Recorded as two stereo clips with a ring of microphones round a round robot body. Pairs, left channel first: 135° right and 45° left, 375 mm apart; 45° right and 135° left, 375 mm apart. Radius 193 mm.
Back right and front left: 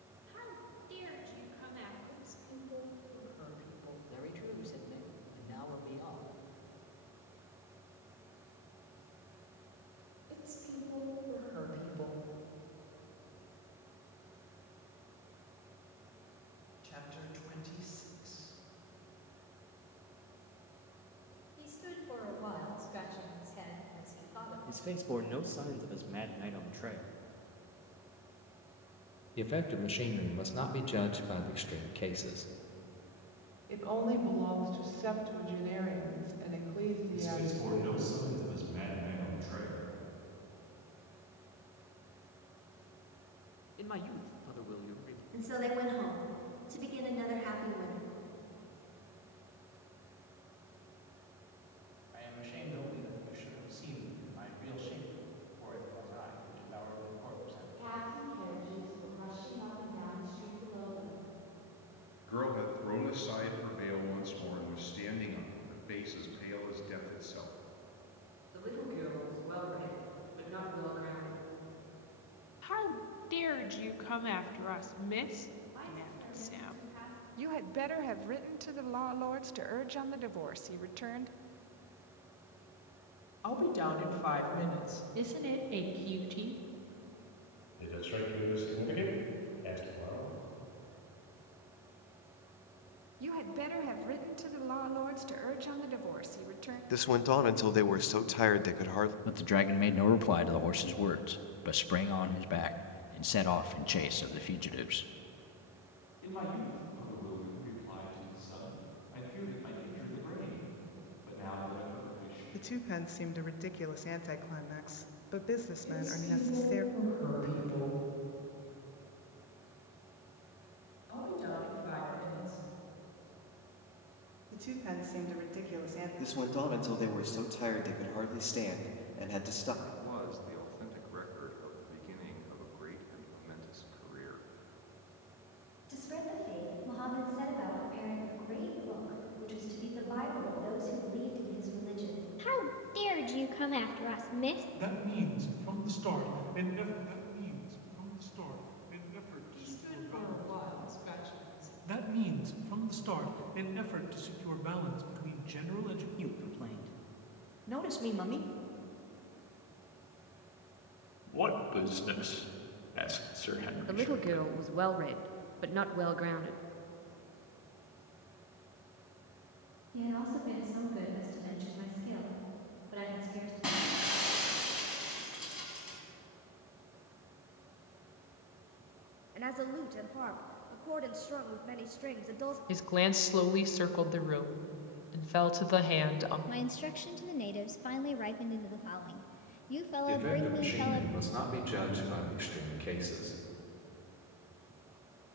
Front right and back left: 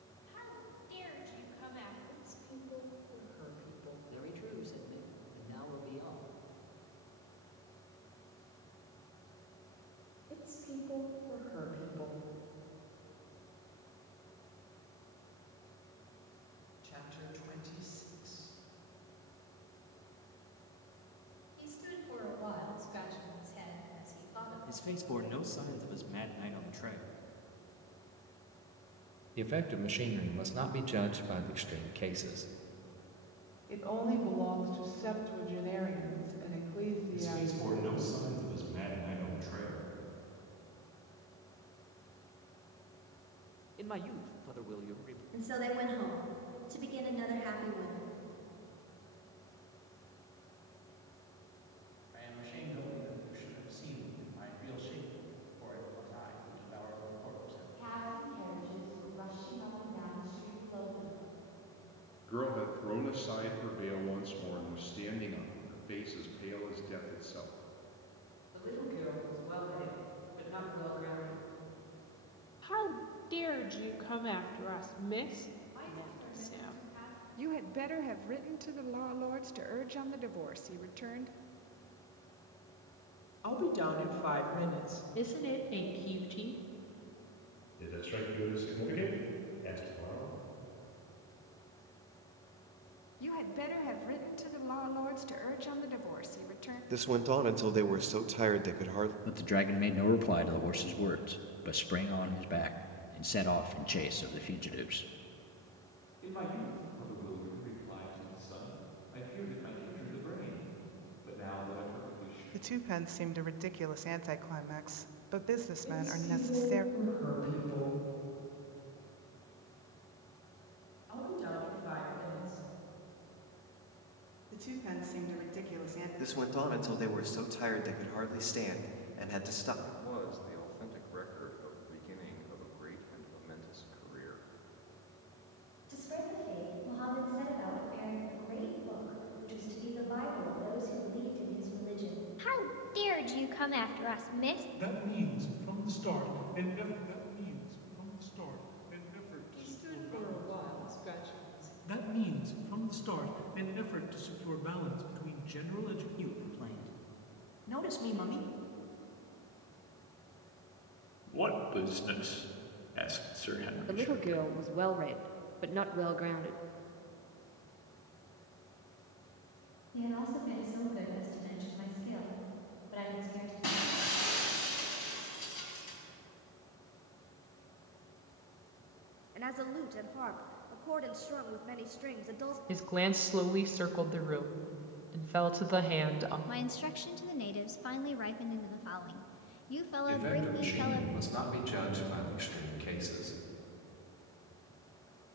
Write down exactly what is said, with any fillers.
How dared you come after us people? Poor people. Very true, said Mick. And now we'll be off. It's people for her people. Chapter twenty-six. He stood for a while, scratching his head as he thought of it. His face bore no signs of his mad night on the trail. The effect of machinery must not be judged by the extreme cases. It only belongs to septuagenarians and ecclesiastics. His face bore no signs of his mad night on the trail. In my youth, Mother William. And so they went home to begin another happy winter. I am ashamed only that you should have seen me in my real shape, for it was I who devoured the corpse. Cabs and carriages were rushing up and down the street below them. The girl had thrown aside her veil once more and was standing up, with a face as pale as death itself. The little girl was well read, but not well grounded. How dared you come after us, miss? Snapped Sam. You had better have written to the law lords to urge on the divorce, he returned. I'll be down in five minutes. Isn't it a cutie? Did that strike you as significant? Ask tomorrow. You had better have written to the law lords to urge on the divorce, he returned. This went on until they were so tired they could hardly... But the dragon made no reply to the horse's words, but sprang on his back and set off in chase of the fugitives. In my youth, Mother William replied to his son, I feared it might injure the brain, but now that a perfectly... The twopence seemed a ridiculous anticlimax, but businessmen are necessary. For her people. I'll be down in five minutes. The twopence seemed a ridiculous anticlimax. This went on until they were so tired they could hardly stand, and had to stop. It was the authentic record of the beginning of a great and momentous career. To spread the faith, Muhammad set about preparing a great book, which was to be the Bible of those who believed in his religion. How dared you come after us, miss? That means from the start an effort. That means from the start an effort to he secure stood balance. For a while, scratching his head. That means from the start an effort to secure balance between general education. You complained. Notice me, Mummy. What business? Asked Sir Henry. The little girl was well read, but not well grounded. He had also been so good as to mention my skill, but I can scarcely... And as a lute and harp, a chord and strung with many strings, a dull... His glance slowly circled the room, and fell to the hand on... My instruction to the natives finally ripened into the following. You fellow bring this fellow... must not be judged by the extreme cases.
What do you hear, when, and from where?
0.3 s a woman speaking: 15° right, 2.5 m
2.1 s a woman speaking: 100° right, 2 m
4.1 s a man speaking: 95° right, 1.6 m
10.3 s a woman speaking: 40° left, 2.5 m
16.8 s a woman speaking: 45° right, 4.5 m
21.6 s a woman speaking: 50° right, 3 m
24.7 s a man speaking: 40° right, 1.3 m
29.4 s a man speaking: 175° left, 1.0 m
33.7 s a woman speaking: 40° left, 2.5 m
37.1 s a man speaking: 40° left, 5.5 m
43.8 s a man speaking: 135° right, 0.8 m
45.3 s a woman speaking: 90° left, 3 m
52.1 s a man speaking: 35° left, 5.5 m
57.8 s a woman speaking: 30° right, 3 m
62.3 s a man speaking: 120° right, 2 m
68.5 s a woman speaking: 10° right, 3.5 m
72.6 s a woman speaking: 120° right, 0.8 m
75.8 s a woman speaking: 5° left, 2 m
77.4 s a woman speaking: 65° left, 0.6 m
83.4 s a woman speaking: 90° right, 1.8 m
85.2 s a woman speaking: 10° left, 1.5 m
87.8 s a man speaking: 105° right, 4.5 m
93.2 s a woman speaking: 5° right, 1.1 m
96.9 s a man speaking: 155° right, 0.6 m
99.2 s a man speaking: 110° right, 0.6 m
106.2 s a man speaking: 105° right, 2.5 m
112.5 s a woman speaking: 165° left, 0.6 m
115.8 s a woman speaking: 100° right, 4.5 m
121.1 s a woman speaking: 100° right, 6 m
124.5 s a woman speaking: 60° left, 2.5 m
126.2 s a man speaking: 60° right, 1.4 m
129.8 s a man speaking: 10° left, 1.6 m
135.9 s a woman speaking: 45° right, 6.5 m
142.4 s a woman speaking: 60° right, 1.0 m
144.8 s a man speaking: 20° left, 2.5 m
147.0 s a man speaking: 15° left, 1.7 m
149.6 s a woman speaking: 105° right, 1.6 m
151.8 s a man speaking: 10° left, 1.2 m
156.2 s a man speaking: 45° right, 1.3 m
161.3 s a man speaking: 95° right, 1.4 m
163.9 s a woman speaking: 75° left, 0.6 m
169.9 s a woman speaking: 5° right, 1.9 m
173.6 s breaking glass: 45° right, 3 m
179.3 s a woman speaking: 90° left, 0.7 m
182.7 s a woman speaking: 140° right, 0.9 m
186.5 s a woman speaking: 75° right, 0.6 m
190.1 s a man speaking: 40° right, 2.5 m